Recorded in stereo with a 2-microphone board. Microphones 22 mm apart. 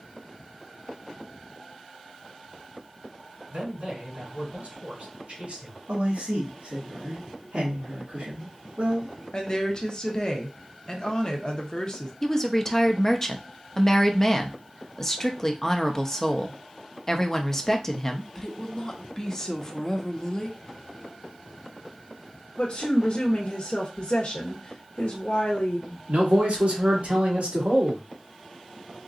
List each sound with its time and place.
3.5 s a man speaking: 60° right (ahead or behind), 2.5 m
5.9 s a man speaking: 65° right (ahead or behind), 1.9 m
9.3 s a woman speaking: 30° left (ahead or behind), 0.9 m
12.2 s a woman speaking: 15° left (ahead or behind), 0.7 m
18.4 s a woman speaking: 30° left (ahead or behind), 0.9 m
22.6 s a woman speaking: 50° left (ahead or behind), 1.0 m
26.1 s a man speaking: 70° right (ahead or behind), 2.5 m